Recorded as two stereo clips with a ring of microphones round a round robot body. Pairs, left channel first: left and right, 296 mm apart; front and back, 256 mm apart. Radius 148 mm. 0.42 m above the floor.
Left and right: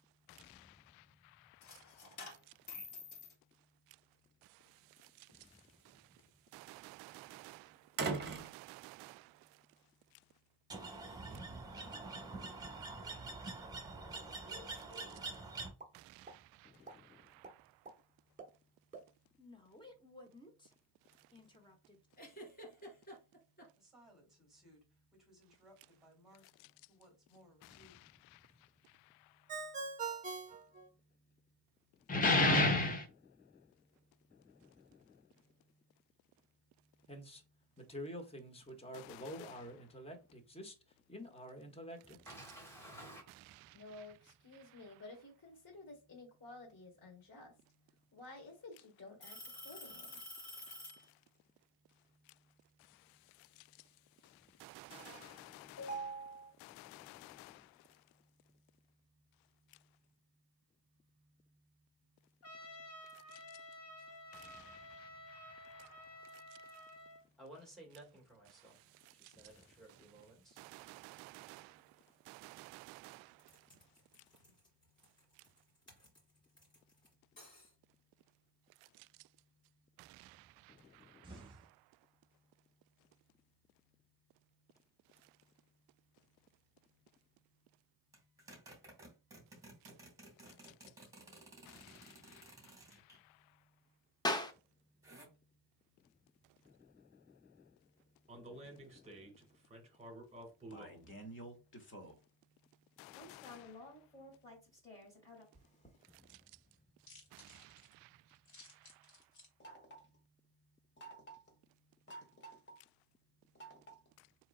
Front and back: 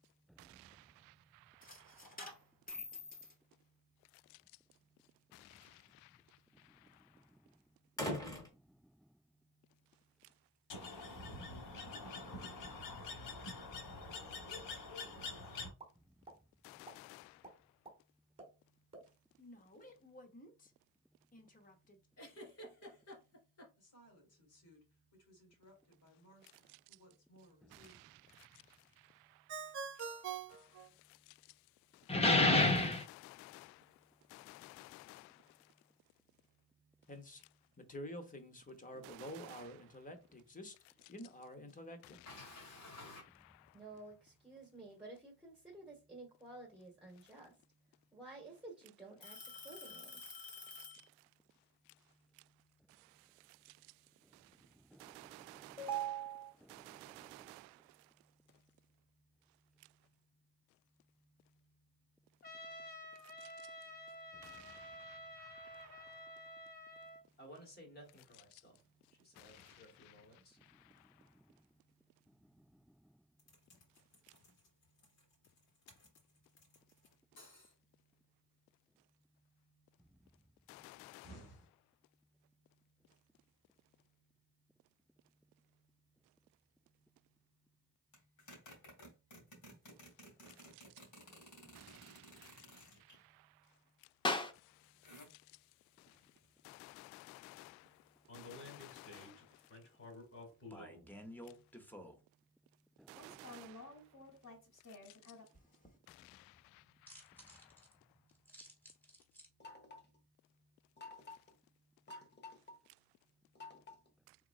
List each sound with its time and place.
1.6 s a dropped coin: 60° left, 1.9 m
8.0 s a door slam: 65° right, 0.9 m
10.7 s a bird: 10° right, 1.0 m
15.8 s a pop: 130° right, 1.1 m
19.4 s a woman speaking: 25° left, 0.9 m
22.2 s a giggle: 30° left, 2 m
23.8 s a woman speaking: straight ahead, 2.5 m
29.5 s a ringtone: 150° right, 0.6 m
32.1 s a door slam: 50° left, 0.7 m
37.1 s a man speaking: 35° left, 0.9 m
42.3 s a sliding door: 10° left, 1.4 m
43.7 s a woman speaking: 95° left, 1.6 m
49.2 s a phone ringing: 45° left, 2.5 m
55.8 s a ringtone: 80° left, 1.4 m
62.4 s a trumpet: 50° left, 2.5 m
67.4 s a man speaking: 5° left, 1.6 m
73.4 s typing on a keyboard: 15° left, 2.5 m
77.4 s cutlery clinking: 25° left, 3 m
81.2 s an explosion: 35° right, 1.5 m
88.1 s a zipper: 10° right, 2.5 m
94.2 s a clap: 35° left, 0.5 m
98.3 s a man speaking: 25° right, 1.6 m
100.7 s a man speaking: 80° left, 1.1 m
103.2 s a woman speaking: 15° left, 3 m
105.5 s chewing: 35° left, 1.0 m
107.1 s chewing: 80° left, 2 m
109.6 s knocking: 40° left, 1.1 m